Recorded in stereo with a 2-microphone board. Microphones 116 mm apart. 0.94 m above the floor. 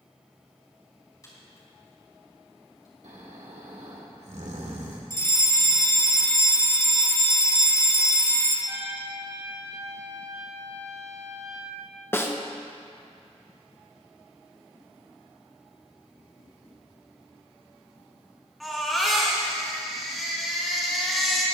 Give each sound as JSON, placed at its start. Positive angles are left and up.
{"t": 1.2, "sound": "a crack", "side_deg": 30, "distance_m": 5.5}
{"t": 3.0, "sound": "snoring", "side_deg": -75, "distance_m": 1.9}
{"t": 5.1, "sound": "a fire alarm", "side_deg": 25, "distance_m": 2.0}
{"t": 8.7, "sound": "a trumpet", "side_deg": -30, "distance_m": 4.0}
{"t": 12.1, "sound": "a snare drum", "side_deg": 20, "distance_m": 0.9}
{"t": 18.6, "sound": "a baby crying", "side_deg": 0, "distance_m": 3.5}